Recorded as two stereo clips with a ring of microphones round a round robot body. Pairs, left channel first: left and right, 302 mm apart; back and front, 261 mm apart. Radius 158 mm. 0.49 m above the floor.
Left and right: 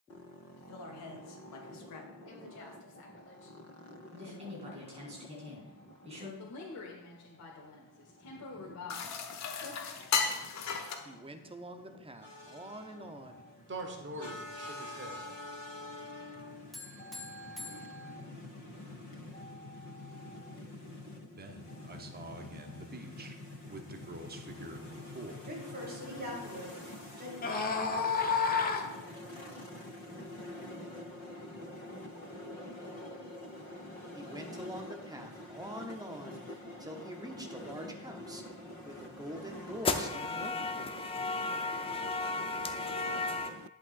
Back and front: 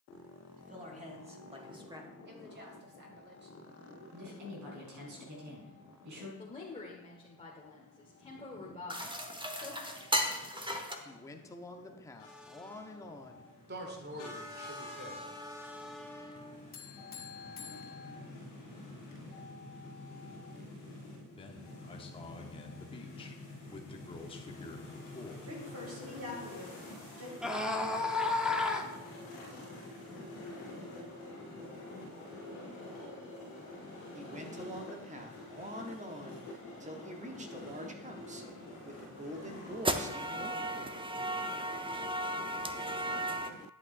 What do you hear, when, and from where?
0.6 s a man speaking: 60° left, 3.5 m; by 2.1 s 75° left, 2 m
2.2 s a woman speaking: 45° left, 3 m
4.1 s a woman speaking: 20° right, 4 m
6.4 s a woman speaking: 115° left, 1.5 m
8.9 s dishes clattering: 70° left, 1.2 m
11.1 s a man speaking: 120° right, 0.7 m
13.7 s a man speaking: 45° right, 1.3 m
16.7 s a buzzer: straight behind, 1.4 m
21.4 s a man speaking: 125° right, 0.9 m
25.4 s a woman speaking: 35° right, 3.5 m
27.4 s a scream: 85° left, 1.3 m
34.1 s a man speaking: 25° right, 1.0 m
39.9 s an alarm: 45° left, 0.7 m